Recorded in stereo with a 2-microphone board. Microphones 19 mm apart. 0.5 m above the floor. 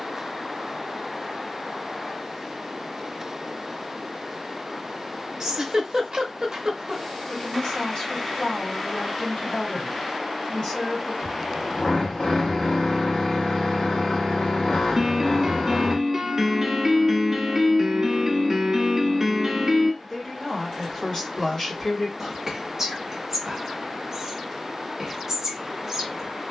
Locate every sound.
5.4 s a giggle: 35° right (ahead or behind), 0.7 m
7.3 s a woman speaking: 55° left (ahead or behind), 1.8 m
11.2 s a drill: 40° left (ahead or behind), 1.0 m
15.0 s a piano: 20° right (ahead or behind), 0.6 m
20.0 s a woman speaking: 30° left (ahead or behind), 1.5 m
22.2 s whispering: 20° right (ahead or behind), 1.3 m